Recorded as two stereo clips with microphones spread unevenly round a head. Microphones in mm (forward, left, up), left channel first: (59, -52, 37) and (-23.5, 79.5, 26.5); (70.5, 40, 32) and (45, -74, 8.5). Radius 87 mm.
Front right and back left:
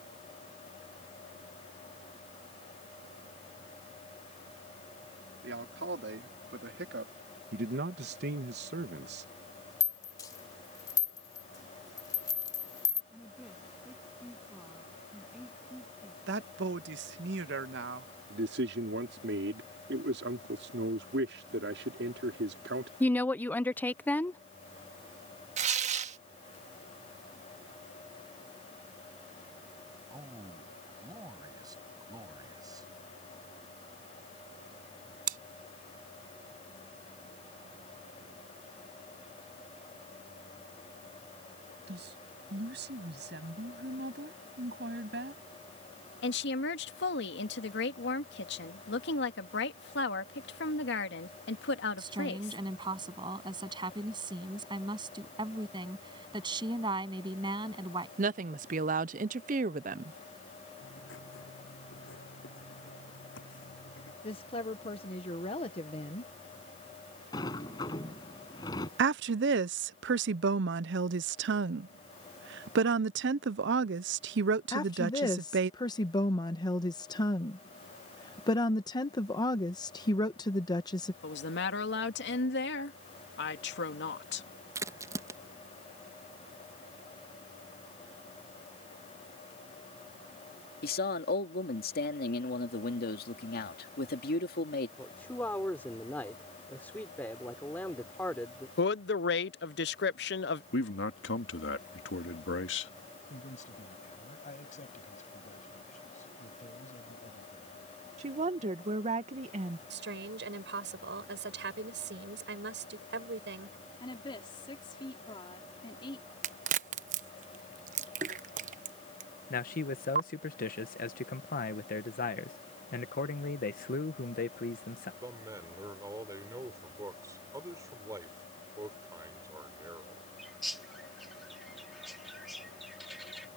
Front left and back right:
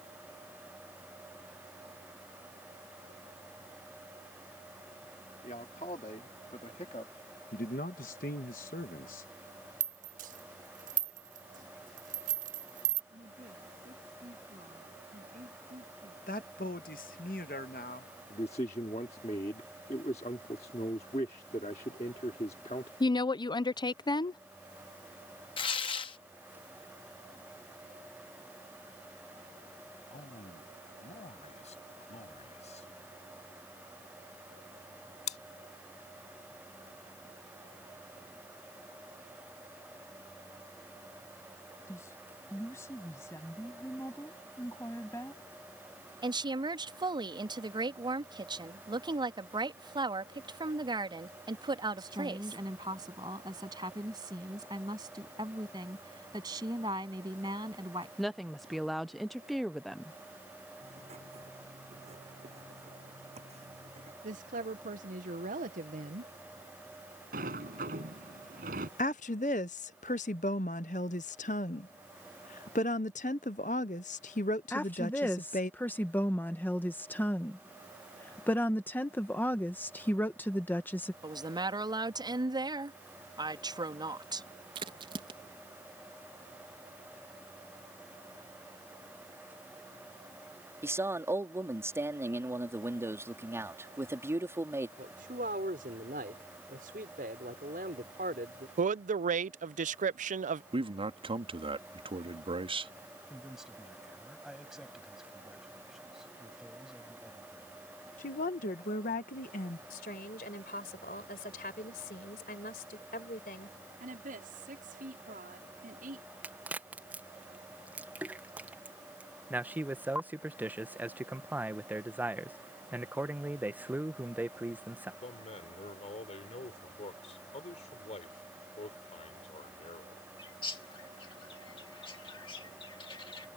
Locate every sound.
5.4 s a man speaking: 130° left; by 7.1 s 135° left
7.5 s a man speaking: 110° left
9.8 s a rattle: 130° right
13.1 s a woman speaking: 155° right
16.3 s a man speaking: 120° left
18.3 s a man speaking: 135° left
23.0 s a woman speaking: 20° left
25.6 s tearing paper: 85° left
30.1 s a man speaking: 55° left
35.3 s chewing: 85° left
41.9 s a woman speaking: 150° left
46.2 s a woman speaking: 50° right
52.0 s a woman speaking: 170° right
58.2 s a woman speaking: 165° left
60.8 s writing: 75° right
64.2 s a woman speaking: 115° right
67.3 s a sliding door: 125° right
69.0 s a woman speaking: 125° left
74.7 s a woman speaking: 5° left
81.2 s a woman speaking: 50° right
84.8 s a crack: 165° right
90.8 s a man speaking: 30° right
95.0 s a man speaking: 140° right
98.8 s a man speaking: 85° right
100.7 s a man speaking: 60° right
103.3 s a man speaking: 15° right
108.2 s a woman speaking: 75° left
109.9 s a woman speaking: 110° left
114.0 s a woman speaking: 125° right
116.4 s a crack: 170° left
119.5 s a man speaking: 25° right
125.2 s a man speaking: 50° left
130.4 s a bird: 30° left